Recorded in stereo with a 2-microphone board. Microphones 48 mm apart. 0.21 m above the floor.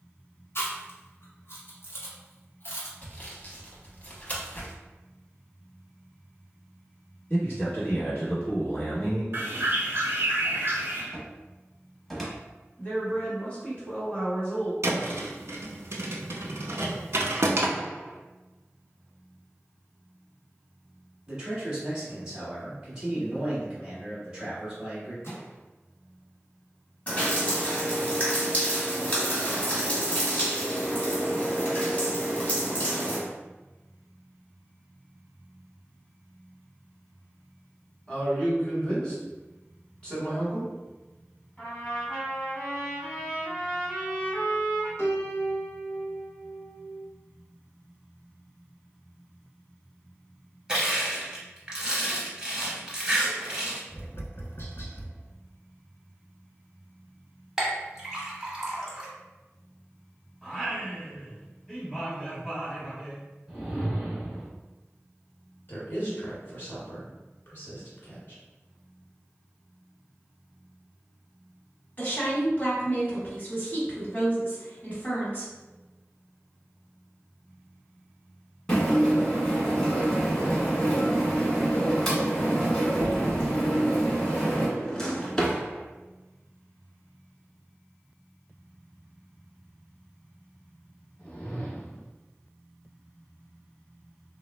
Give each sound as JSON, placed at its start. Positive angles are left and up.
{"t": 0.6, "sound": "chewing", "side_deg": 60, "distance_m": 0.9}
{"t": 3.0, "sound": "sawing", "side_deg": 35, "distance_m": 0.7}
{"t": 7.3, "sound": "a man speaking", "side_deg": 30, "distance_m": 1.1}
{"t": 9.3, "sound": "a bird", "side_deg": -50, "distance_m": 0.7}
{"t": 11.1, "sound": "a cupboard door", "side_deg": 5, "distance_m": 0.6}
{"t": 12.8, "sound": "a woman speaking", "side_deg": 30, "distance_m": 1.4}
{"t": 14.8, "sound": "a thud", "side_deg": -65, "distance_m": 0.5}
{"t": 21.3, "sound": "a man speaking", "side_deg": -10, "distance_m": 1.0}
{"t": 25.2, "sound": "a microwave", "side_deg": 60, "distance_m": 1.6}
{"t": 27.1, "sound": "dripping", "side_deg": 25, "distance_m": 1.3}
{"t": 38.1, "sound": "a man speaking", "side_deg": 20, "distance_m": 1.2}
{"t": 41.6, "sound": "a trumpet", "side_deg": 15, "distance_m": 1.1}
{"t": 45.0, "sound": "a piano", "side_deg": 65, "distance_m": 0.6}
{"t": 50.7, "sound": "crushing", "side_deg": -15, "distance_m": 0.9}
{"t": 53.9, "sound": "tapping", "side_deg": 60, "distance_m": 0.6}
{"t": 57.6, "sound": "a clink", "side_deg": -10, "distance_m": 0.7}
{"t": 60.4, "sound": "singing", "side_deg": 10, "distance_m": 1.5}
{"t": 63.5, "sound": "a whoosh", "side_deg": 5, "distance_m": 1.3}
{"t": 65.7, "sound": "a woman speaking", "side_deg": 45, "distance_m": 1.4}
{"t": 72.0, "sound": "a woman speaking", "side_deg": 35, "distance_m": 1.3}
{"t": 78.7, "sound": "dishes clattering", "side_deg": 15, "distance_m": 1.4}
{"t": 84.8, "sound": "a drawer", "side_deg": 15, "distance_m": 0.7}
{"t": 91.2, "sound": "a whoosh", "side_deg": 30, "distance_m": 0.8}